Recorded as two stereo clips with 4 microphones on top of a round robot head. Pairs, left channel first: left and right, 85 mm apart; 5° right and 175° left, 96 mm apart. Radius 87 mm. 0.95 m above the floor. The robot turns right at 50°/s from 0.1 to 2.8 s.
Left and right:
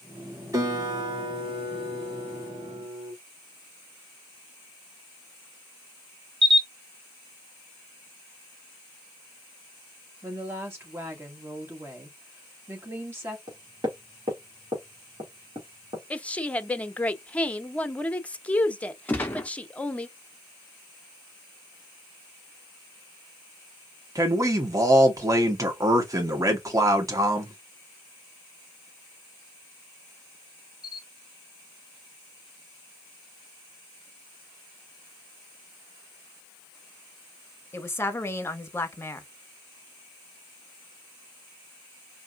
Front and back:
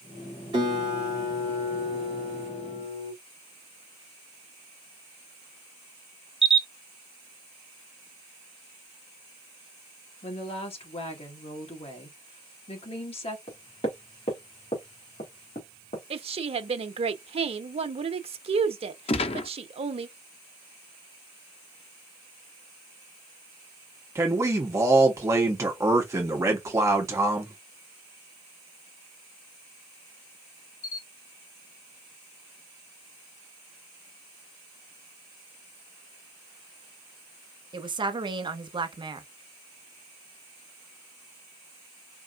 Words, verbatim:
When the last wagon rolled away, McLean sat... If she had been in great pain, one would have excused it, but she only... Can we vol-plane to Earth in the Red Cloud, Tom? It was Savareen on his black mare.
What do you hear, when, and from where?
0.5 s a guitar: 135° right, 2.5 m; by 3.1 s 20° right, 2.5 m
6.4 s a camera shutter: 105° right, 1.6 m
10.2 s a woman speaking: 25° right, 1.5 m
13.5 s knocking: 35° right, 2 m
16.1 s a woman speaking: 165° left, 0.8 m
19.1 s a gunshot: 15° left, 0.5 m
24.1 s a man speaking: 130° right, 1.2 m
30.8 s a camera shutter: 10° right, 2.5 m
37.7 s a woman speaking: 145° left, 1.2 m